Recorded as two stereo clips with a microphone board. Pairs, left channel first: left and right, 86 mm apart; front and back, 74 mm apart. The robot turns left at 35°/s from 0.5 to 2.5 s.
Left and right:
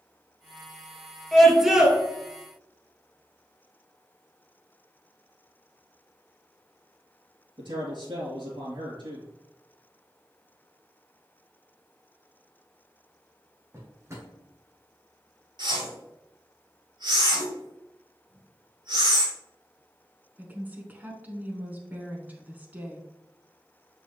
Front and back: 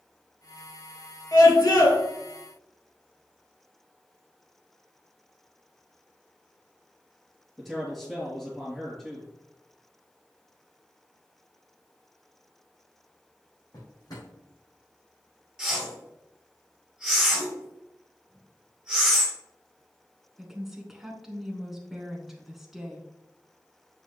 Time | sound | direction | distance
1.3 | a scream | 10° left | 1.9 m
7.6 | a man speaking | 95° right | 3 m
13.7 | a drawer | 30° right | 2.5 m
15.6 | a whoosh | 95° right | 3 m
20.4 | a woman speaking | 100° right | 1.3 m